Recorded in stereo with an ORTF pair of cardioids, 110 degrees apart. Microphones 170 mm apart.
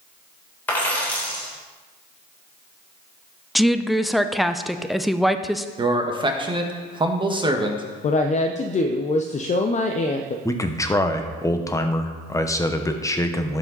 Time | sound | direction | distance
0.7 | a dropped coin | 10° left | 3 m
3.5 | a woman speaking | straight ahead | 0.5 m
5.8 | a man speaking | 30° right | 1.3 m
8.0 | a woman speaking | 45° left | 0.5 m
10.4 | a man speaking | 20° left | 1.0 m